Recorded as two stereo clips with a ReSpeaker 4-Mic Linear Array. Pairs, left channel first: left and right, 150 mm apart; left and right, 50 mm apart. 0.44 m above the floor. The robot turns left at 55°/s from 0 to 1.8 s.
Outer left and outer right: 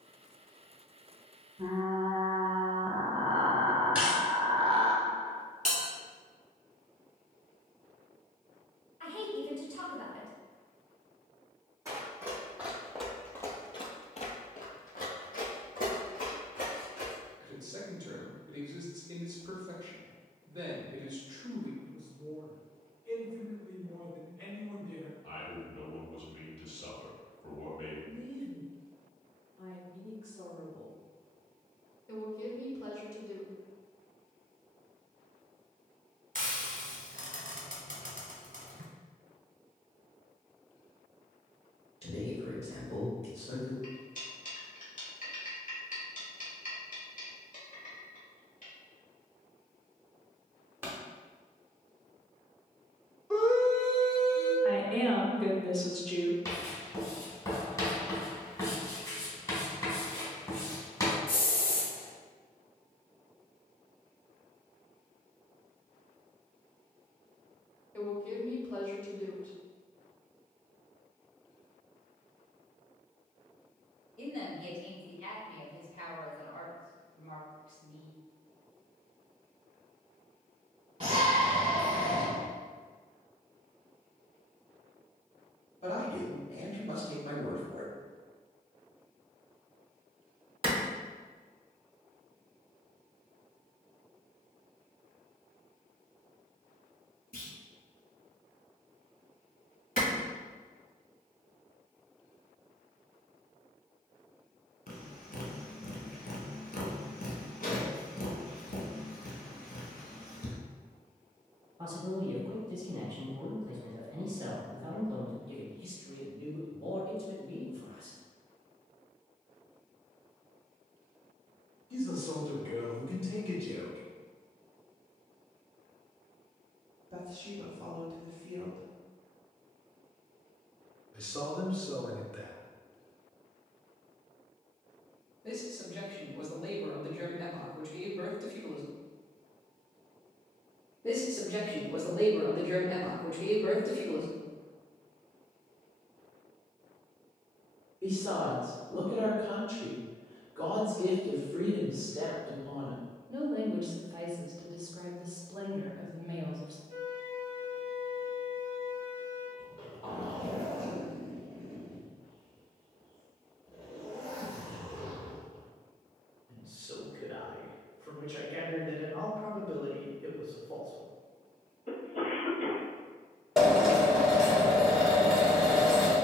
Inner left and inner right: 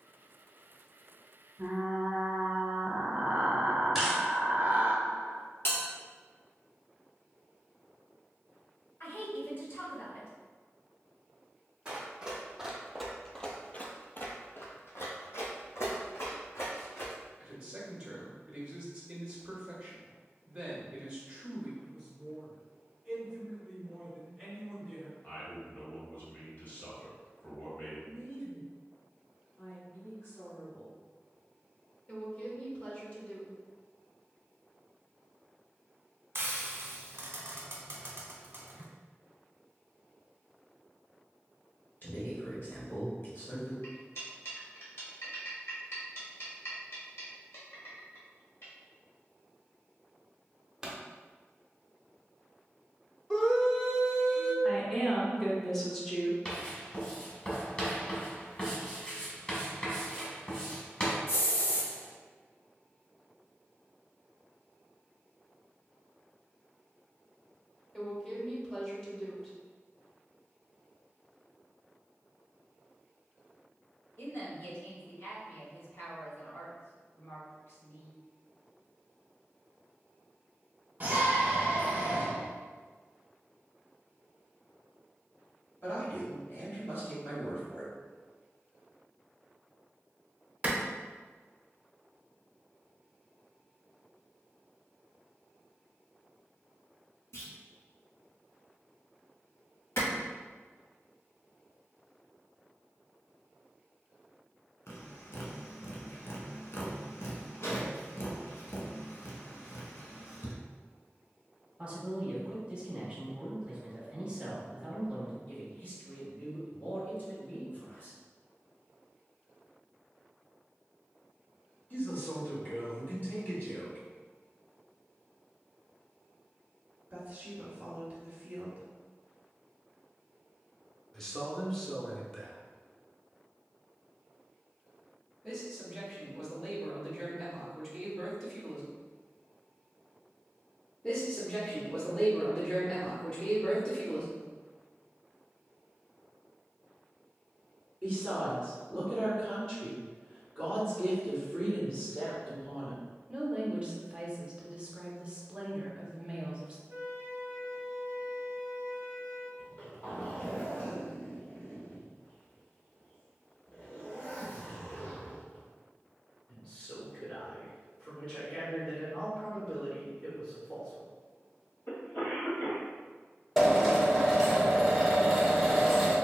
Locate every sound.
1.6 s frying: 30° right (ahead or behind), 0.6 m; by 5.0 s 40° right (ahead or behind), 0.6 m
4.0 s a camera shutter: 5° right (ahead or behind), 1.8 m
5.7 s a bell: 55° left (ahead or behind), 1.8 m
9.0 s a woman speaking: 55° left (ahead or behind), 1.4 m
11.8 s running footsteps: 20° right (ahead or behind), 1.3 m; by 17.1 s 60° left (ahead or behind), 2 m
17.4 s a man speaking: 25° right (ahead or behind), 1.3 m
21.8 s a man speaking: 5° left (ahead or behind), 1.3 m
25.2 s a man speaking: 45° left (ahead or behind), 1.7 m
28.1 s a woman speaking: 65° left (ahead or behind), 1.8 m
32.1 s a woman speaking: 25° left (ahead or behind), 1.0 m
36.4 s frying: 65° right (ahead or behind), 0.8 m
42.0 s a man speaking: 45° left (ahead or behind), 1.5 m
43.8 s cutlery clinking: 60° left (ahead or behind), 1.3 m
50.8 s a pop: 15° right (ahead or behind), 0.8 m
53.3 s a scream: 5° left (ahead or behind), 0.7 m
54.6 s a woman speaking: centre (ahead or behind), 0.9 m
56.5 s writing: 20° left (ahead or behind), 1.2 m
61.3 s a hiss: 65° left (ahead or behind), 1.1 m
67.9 s a woman speaking: 10° left (ahead or behind), 1.2 m
74.2 s a woman speaking: 65° left (ahead or behind), 1.8 m
81.0 s a shout: 40° right (ahead or behind), 1.2 m
85.8 s a man speaking: 50° left (ahead or behind), 2.0 m
90.6 s a clap: 35° right (ahead or behind), 0.9 m
97.3 s a clunk: 85° left, 1.1 m
100.0 s a clap: 70° left (ahead or behind), 2.0 m
104.9 s tapping: 80° left, 0.9 m
111.8 s a man speaking: 25° right (ahead or behind), 1.3 m
115.5 s a man speaking: 40° left (ahead or behind), 1.6 m
121.9 s a man speaking: 45° left (ahead or behind), 1.8 m
127.1 s a woman speaking: 40° right (ahead or behind), 1.7 m
131.1 s a man speaking: 10° left (ahead or behind), 0.8 m
135.4 s a man speaking: centre (ahead or behind), 1.7 m
141.0 s a man speaking: 15° left (ahead or behind), 0.9 m
148.0 s a woman speaking: 15° left (ahead or behind), 1.6 m
153.3 s a woman speaking: 25° right (ahead or behind), 0.8 m
156.9 s a flute: 50° right (ahead or behind), 0.9 m
159.6 s a zipper: 40° left (ahead or behind), 1.9 m
166.5 s a man speaking: 20° left (ahead or behind), 1.0 m
171.9 s a cough: 65° left (ahead or behind), 1.9 m
173.6 s a drill: centre (ahead or behind), 1.2 m